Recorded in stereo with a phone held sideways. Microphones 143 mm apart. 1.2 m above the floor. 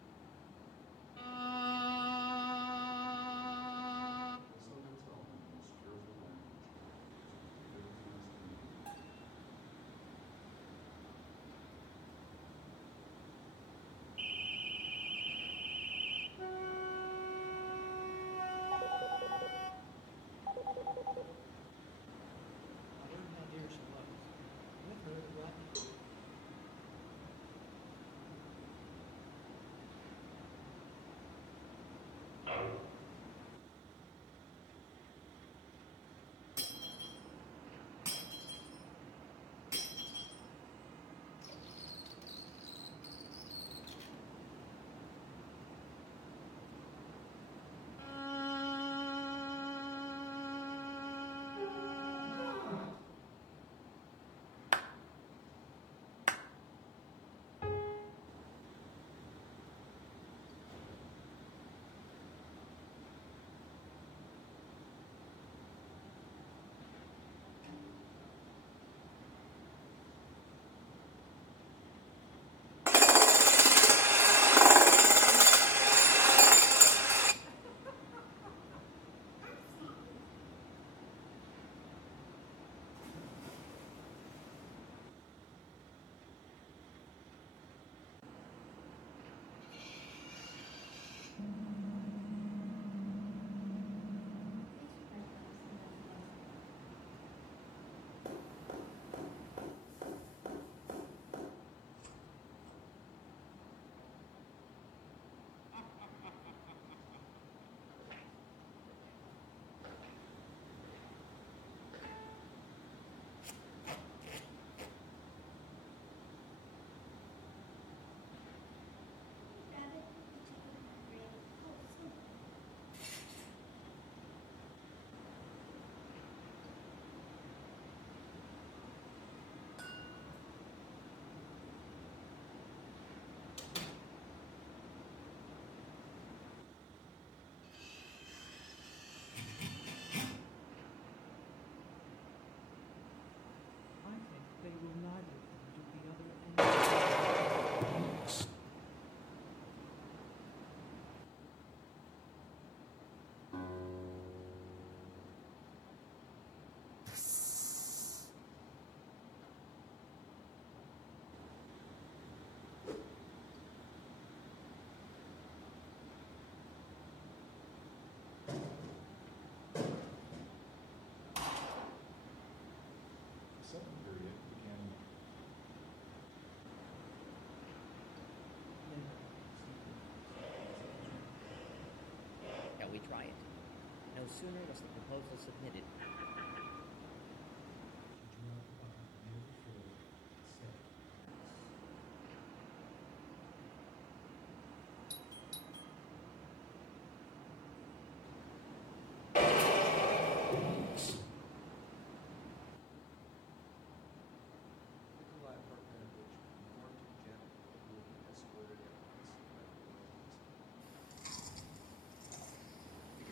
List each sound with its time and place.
1.2 s a violin: 30° left (ahead or behind), 0.8 m
4.5 s a man speaking: 30° right (ahead or behind), 8 m
8.9 s a bell: 35° right (ahead or behind), 1.6 m
14.2 s an alarm: 70° right (ahead or behind), 0.6 m
16.4 s a flute: 60° left (ahead or behind), 1.1 m
18.7 s a phone ringing: 55° right (ahead or behind), 0.7 m
23.0 s a man speaking: 50° right (ahead or behind), 1.8 m
25.8 s a cowbell: 15° right (ahead or behind), 1.4 m
32.5 s a clunk: 55° right (ahead or behind), 1.8 m
36.6 s breaking glass: 20° right (ahead or behind), 5.5 m
41.4 s cutlery clinking: 50° left (ahead or behind), 1.1 m
48.0 s a violin: 20° left (ahead or behind), 1.0 m
51.5 s a squeak: 25° left (ahead or behind), 8 m
54.7 s a clap: 60° right (ahead or behind), 0.6 m
57.6 s a piano: 50° left (ahead or behind), 1.9 m
60.7 s an explosion: 20° left (ahead or behind), 5.5 m
67.6 s a snare drum: 85° right, 5 m
72.9 s hammering: 15° right (ahead or behind), 0.6 m
77.4 s a giggle: 15° left (ahead or behind), 2.5 m
79.4 s a child speaking: 20° left (ahead or behind), 6.5 m
83.0 s a splash: 20° right (ahead or behind), 5.5 m
89.6 s cutlery clinking: 10° left (ahead or behind), 6 m
91.4 s typing on a keyboard: 55° left (ahead or behind), 1.0 m
94.8 s a woman speaking: 85° right, 3.5 m
98.2 s dripping: 70° right (ahead or behind), 3.5 m
101.8 s a cupboard door: 70° left (ahead or behind), 2.5 m
105.7 s laughter: 60° left (ahead or behind), 2.5 m
108.0 s footsteps: 35° right (ahead or behind), 8.5 m
112.0 s a piano: 60° right (ahead or behind), 1.1 m
113.4 s tape being pulled: 70° left (ahead or behind), 1.2 m
119.4 s a woman speaking: 75° right (ahead or behind), 3.5 m
122.9 s a rattle: 10° left (ahead or behind), 3.5 m
129.8 s a chime: centre (ahead or behind), 6 m
133.6 s a door slam: 45° left (ahead or behind), 3 m
137.6 s cutlery clinking: centre (ahead or behind), 4 m
139.3 s a zipper: 70° left (ahead or behind), 2.5 m
144.0 s a woman speaking: 60° left (ahead or behind), 1.0 m
146.6 s a drill: 5° left (ahead or behind), 0.7 m
153.5 s a guitar: 35° left (ahead or behind), 4.5 m
157.1 s a hiss: 25° right (ahead or behind), 0.7 m
162.8 s a whoosh: 20° left (ahead or behind), 1.1 m
168.5 s a thud: 20° left (ahead or behind), 7.5 m
171.3 s a gunshot: 55° right (ahead or behind), 1.6 m
173.6 s a man speaking: 50° right (ahead or behind), 2.5 m
178.8 s a woman speaking: 50° left (ahead or behind), 1.7 m
180.3 s breathing: 5° right (ahead or behind), 5 m
182.8 s a man speaking: 75° left (ahead or behind), 0.5 m
186.0 s an alarm: 90° right, 7 m
188.1 s a man speaking: 80° left, 3 m
195.1 s a doorbell: 25° right (ahead or behind), 0.6 m
199.3 s a drill: 65° left (ahead or behind), 2.5 m
205.1 s a man speaking: centre (ahead or behind), 2.5 m
210.8 s chewing: 75° left (ahead or behind), 1.6 m